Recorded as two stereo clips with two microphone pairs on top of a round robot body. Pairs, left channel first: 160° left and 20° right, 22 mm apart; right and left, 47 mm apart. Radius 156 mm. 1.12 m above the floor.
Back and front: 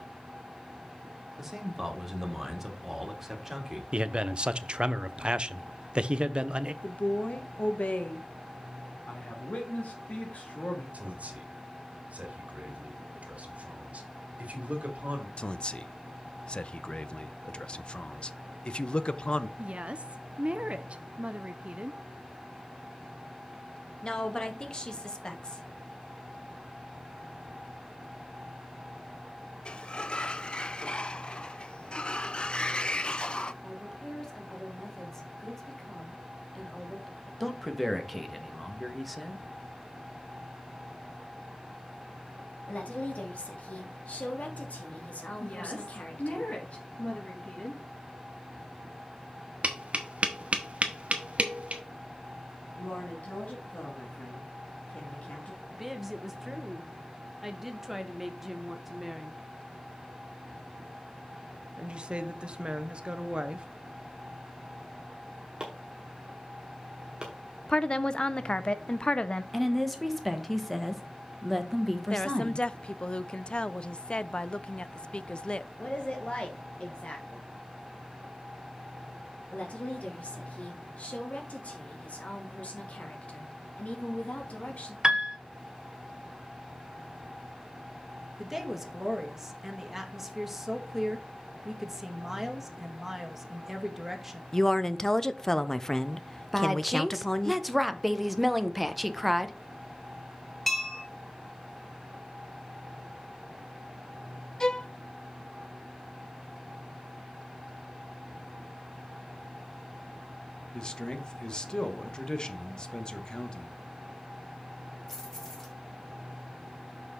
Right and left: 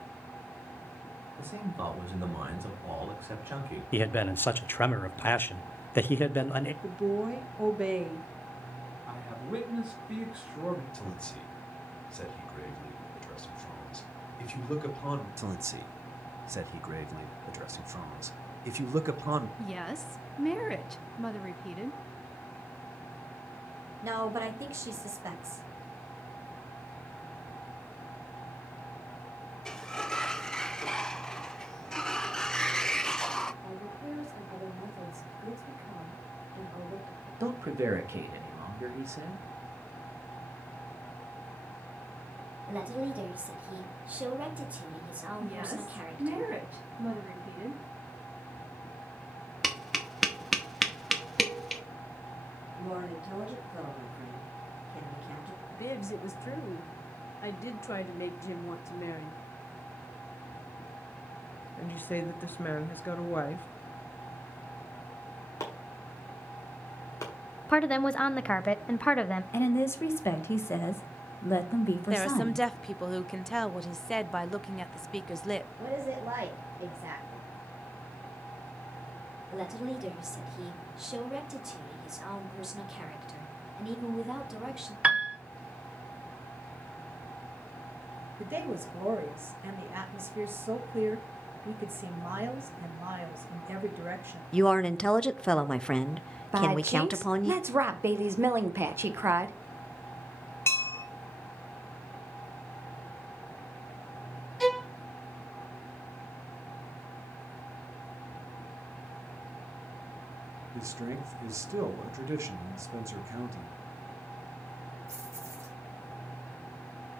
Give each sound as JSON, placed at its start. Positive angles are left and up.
{"t": 1.4, "sound": "a man speaking", "azimuth_deg": 55, "distance_m": 2.5}
{"t": 3.9, "sound": "a man speaking", "azimuth_deg": -55, "distance_m": 0.7}
{"t": 6.8, "sound": "a woman speaking", "azimuth_deg": 160, "distance_m": 1.3}
{"t": 9.1, "sound": "a man speaking", "azimuth_deg": 160, "distance_m": 1.8}
{"t": 10.9, "sound": "a man speaking", "azimuth_deg": -20, "distance_m": 2.5}
{"t": 15.4, "sound": "a man speaking", "azimuth_deg": 110, "distance_m": 0.7}
{"t": 19.6, "sound": "a woman speaking", "azimuth_deg": -10, "distance_m": 0.7}
{"t": 24.0, "sound": "a woman speaking", "azimuth_deg": 105, "distance_m": 1.8}
{"t": 29.6, "sound": "a sliding door", "azimuth_deg": -160, "distance_m": 0.6}
{"t": 33.6, "sound": "a woman speaking", "azimuth_deg": 85, "distance_m": 3.0}
{"t": 37.4, "sound": "a man speaking", "azimuth_deg": 70, "distance_m": 1.5}
{"t": 42.7, "sound": "a woman speaking", "azimuth_deg": 150, "distance_m": 2.5}
{"t": 45.4, "sound": "a woman speaking", "azimuth_deg": 145, "distance_m": 2.5}
{"t": 49.6, "sound": "tapping", "azimuth_deg": 0, "distance_m": 0.7}
{"t": 52.7, "sound": "a woman speaking", "azimuth_deg": 155, "distance_m": 2.5}
{"t": 55.7, "sound": "a woman speaking", "azimuth_deg": -105, "distance_m": 1.0}
{"t": 61.8, "sound": "a woman speaking", "azimuth_deg": -50, "distance_m": 0.9}
{"t": 65.6, "sound": "chopping", "azimuth_deg": -90, "distance_m": 0.9}
{"t": 67.7, "sound": "a woman speaking", "azimuth_deg": -155, "distance_m": 0.5}
{"t": 69.5, "sound": "a woman speaking", "azimuth_deg": -115, "distance_m": 1.2}
{"t": 72.1, "sound": "a woman speaking", "azimuth_deg": -165, "distance_m": 0.5}
{"t": 75.8, "sound": "a woman speaking", "azimuth_deg": 120, "distance_m": 1.4}
{"t": 79.5, "sound": "a woman speaking", "azimuth_deg": 175, "distance_m": 2.5}
{"t": 85.0, "sound": "a piano", "azimuth_deg": 30, "distance_m": 1.3}
{"t": 88.4, "sound": "a woman speaking", "azimuth_deg": 55, "distance_m": 2.0}
{"t": 94.5, "sound": "a woman speaking", "azimuth_deg": -140, "distance_m": 0.8}
{"t": 96.5, "sound": "a woman speaking", "azimuth_deg": 65, "distance_m": 1.1}
{"t": 100.7, "sound": "a bell", "azimuth_deg": -120, "distance_m": 1.0}
{"t": 104.6, "sound": "a violin", "azimuth_deg": -165, "distance_m": 0.6}
{"t": 110.7, "sound": "a man speaking", "azimuth_deg": 105, "distance_m": 1.1}
{"t": 115.1, "sound": "keys jangling", "azimuth_deg": 85, "distance_m": 3.5}